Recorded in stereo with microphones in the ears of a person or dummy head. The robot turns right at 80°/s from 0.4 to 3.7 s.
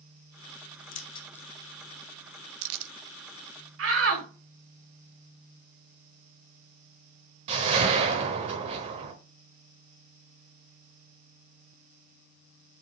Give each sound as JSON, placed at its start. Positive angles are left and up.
{"t": 0.9, "sound": "keys jangling", "side_deg": 50, "distance_m": 0.5}
{"t": 3.8, "sound": "a shout", "side_deg": -85, "distance_m": 2.0}
{"t": 7.5, "sound": "a whoosh", "side_deg": -35, "distance_m": 1.2}